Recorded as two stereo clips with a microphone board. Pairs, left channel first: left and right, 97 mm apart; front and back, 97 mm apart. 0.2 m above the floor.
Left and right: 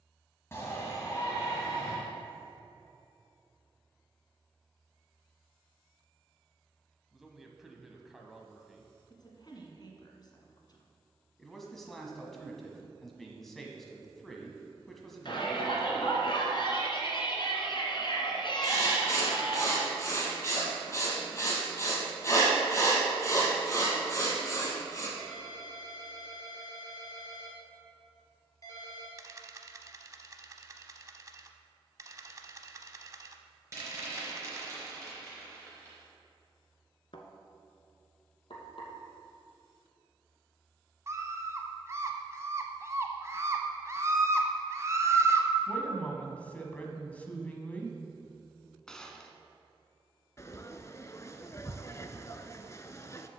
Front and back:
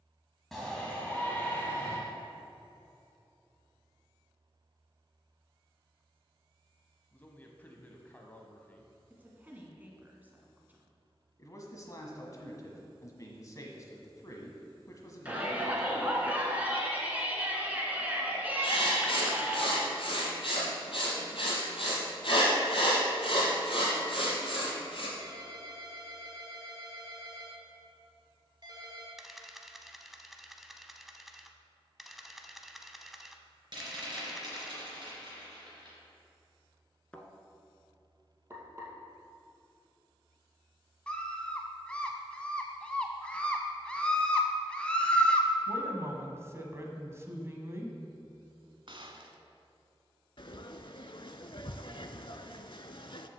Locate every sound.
0.5 s a shout: 85° left, 1.4 m; by 2.0 s 55° left, 1.8 m
7.1 s a man speaking: 5° right, 1.0 m
9.1 s a woman speaking: 115° left, 1.8 m
11.4 s a man speaking: 5° left, 1.4 m
15.2 s a shout: 110° left, 2 m
18.6 s writing: 30° left, 2.5 m
25.2 s a ringtone: 140° left, 2.5 m
29.2 s a camera shutter: 95° right, 0.6 m
33.7 s a rattle: 145° right, 3 m
37.1 s a thud: 80° left, 1.0 m
38.5 s frying: 115° left, 2.5 m
41.1 s a scream: 70° right, 1.1 m
45.7 s a man speaking: 150° left, 1.2 m
48.9 s a gunshot: 170° left, 0.8 m
50.4 s frying: 30° left, 0.5 m